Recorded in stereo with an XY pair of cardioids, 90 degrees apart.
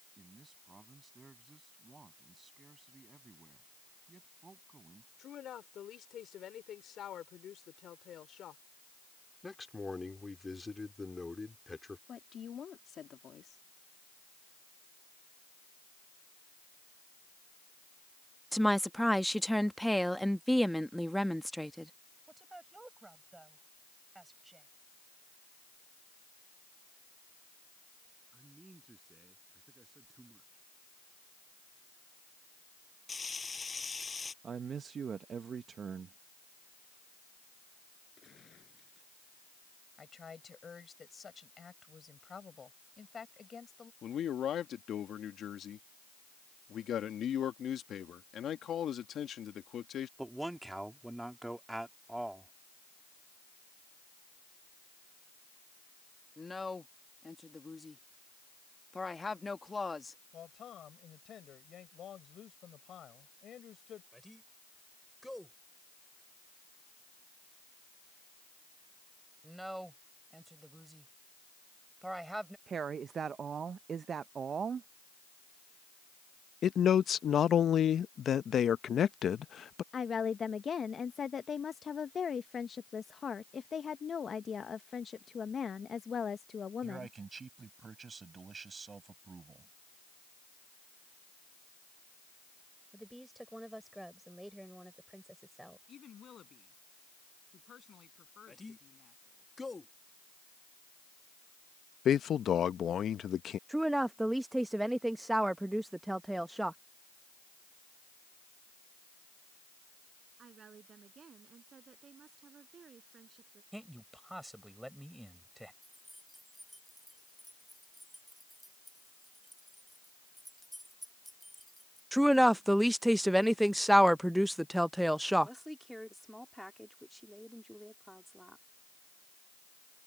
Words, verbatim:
In this province there exists want and scarcity everywhere, yet folk go in. True enough, the least taste of anything sour produced the telltale shock. Next morning we visited the noted Petra. What do you want? Said the voice. To my surprise, she turned pale and vehemently remonstrated. What about your grub, though? Asked Jay. I mean to say, I think I said too much. I miss you at every turn. I tried to urge that such an act was improbable, in fact, against the... When we arrived at Dover, New Jersey, we got a New York newspaper, and I called his attention to the quotation. But one cow would not go at all. No, answered the Woozy, for I have no claws. While Tom, in the tender, yanked logs loose from the pile, Andrew stood... Ready? Go! No, answered the Woozy, for I have no... Harry, is that all? Is that all? It notes not only that they are connected, but... I rallied them again and said that they must have a very friendshipless heart if they had no idea of friendship to a man as well as to a woman. Here I can cheaply purchase a delicious self-approval. The bees took one of us grubs and laid her in one of the princess's cells. Even Willoughby, who personally prefers Ready? To be natural. Go! Faithful dog belonging to the king. True enough, the least taste of anything sour produced the telltale shock. I rallied them again and said that they must have a very friendshipless... Can't you possibly let me in to... True enough, the least taste of anything sour produced the telltale shock. Leslie carried a small package which she laid in Julia Cloud's lap.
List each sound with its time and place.
0.2 s a man speaking: 35° right
5.2 s a woman speaking: 70° left
9.4 s a man speaking: 20° left
12.1 s a woman speaking: 60° left
18.5 s a woman speaking: straight ahead
22.3 s a woman speaking: 20° right
28.3 s a man speaking: 20° right
33.1 s frying: 25° left
34.4 s a man speaking: 55° right
38.2 s a gunshot: 50° left
40.0 s a woman speaking: 40° left
44.0 s a man speaking: 65° left
50.2 s a man speaking: 10° right
56.4 s a woman speaking: 25° left
60.3 s a man speaking: 65° left
64.1 s a man speaking: straight ahead
69.4 s a woman speaking: 10° right
72.7 s a woman speaking: 55° right
76.6 s a man speaking: 60° left
79.9 s a woman speaking: 45° left
86.8 s a man speaking: 40° right
92.9 s a woman speaking: 5° right
95.9 s a woman speaking: 55° left
98.5 s a man speaking: 20° left
102.0 s a man speaking: 60° left
103.7 s a woman speaking: 10° right
110.4 s a woman speaking: 55° right
113.7 s a man speaking: 5° right
115.8 s keys jangling: 5° right
122.1 s a woman speaking: 5° right
125.5 s a woman speaking: straight ahead